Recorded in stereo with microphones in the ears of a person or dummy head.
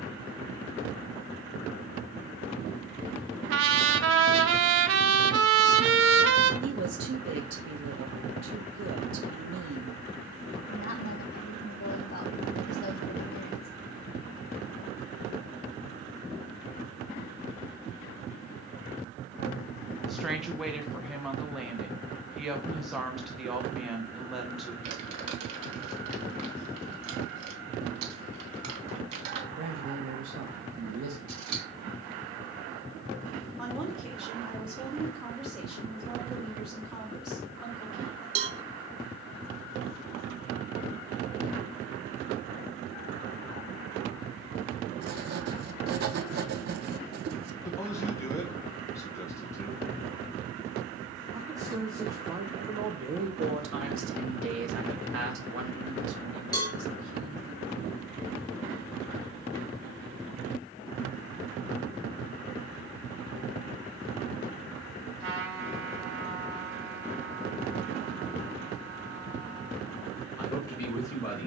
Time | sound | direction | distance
3.5 | a trumpet | 75° right (ahead or behind) | 1.0 m
6.6 | a woman speaking | 65° right (ahead or behind) | 0.7 m
10.7 | a woman speaking | 55° left (ahead or behind) | 1.0 m
20.1 | a woman speaking | 5° right (ahead or behind) | 0.9 m
24.8 | crumpling | 50° right (ahead or behind) | 2.5 m
29.6 | a man speaking | 85° right | 1.1 m
31.3 | scissors | 60° right (ahead or behind) | 3 m
33.6 | a woman speaking | 5° right (ahead or behind) | 2.5 m
38.4 | a cowbell | 40° right (ahead or behind) | 0.8 m
45.0 | writing | 60° right (ahead or behind) | 0.8 m
47.6 | a man speaking | 10° left (ahead or behind) | 1.2 m
51.3 | a man speaking | 20° right (ahead or behind) | 0.7 m
53.4 | a man speaking | 80° right | 2 m
56.5 | a cowbell | 15° left (ahead or behind) | 1.2 m
65.2 | a trumpet | 70° right (ahead or behind) | 3 m
70.4 | a man speaking | 15° left (ahead or behind) | 2 m